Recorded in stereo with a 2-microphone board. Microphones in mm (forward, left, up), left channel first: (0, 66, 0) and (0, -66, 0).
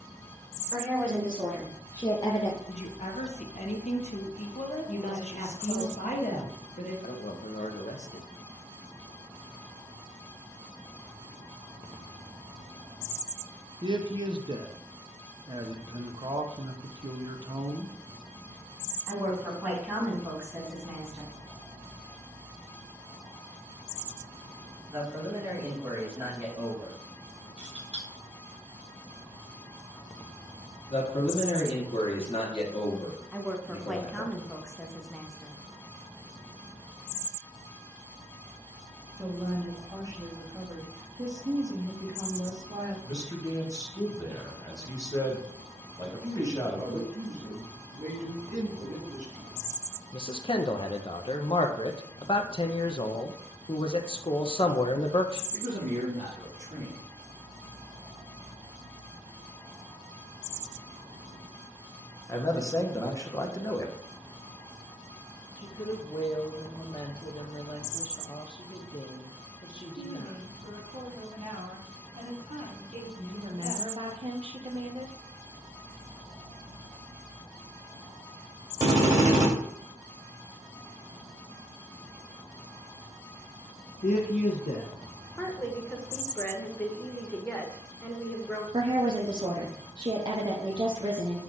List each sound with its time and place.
0.7 s a woman speaking: 15° right (ahead or behind), 1.6 m; by 2.6 s 55° left (ahead or behind), 0.7 m
2.7 s a woman speaking: 60° left (ahead or behind), 0.8 m
4.9 s a woman speaking: 70° left (ahead or behind), 1.2 m
7.0 s a man speaking: 65° left (ahead or behind), 0.6 m
13.8 s a man speaking: 40° right (ahead or behind), 0.6 m
19.1 s a woman speaking: 15° right (ahead or behind), 1.9 m
24.9 s a man speaking: 20° right (ahead or behind), 2.0 m
27.6 s keys jangling: 35° right (ahead or behind), 2.5 m
30.9 s a man speaking: 50° left (ahead or behind), 1.0 m
33.3 s a woman speaking: 5° left (ahead or behind), 0.7 m
39.2 s a woman speaking: 30° right (ahead or behind), 1.4 m
43.0 s a man speaking: 30° left (ahead or behind), 1.3 m
46.0 s a man speaking: 70° right (ahead or behind), 1.9 m
50.1 s a man speaking: 45° left (ahead or behind), 0.5 m
55.5 s a man speaking: 70° right (ahead or behind), 2.5 m
62.3 s a man speaking: 25° left (ahead or behind), 0.7 m
65.6 s a woman speaking: 40° left (ahead or behind), 0.8 m
70.0 s a woman speaking: 55° right (ahead or behind), 1.1 m
73.2 s a woman speaking: 45° right (ahead or behind), 0.9 m
78.8 s a drill: 30° right (ahead or behind), 2 m
84.0 s a man speaking: 70° left (ahead or behind), 0.7 m
85.4 s a woman speaking: 15° left (ahead or behind), 0.8 m
88.7 s a woman speaking: 40° right (ahead or behind), 0.6 m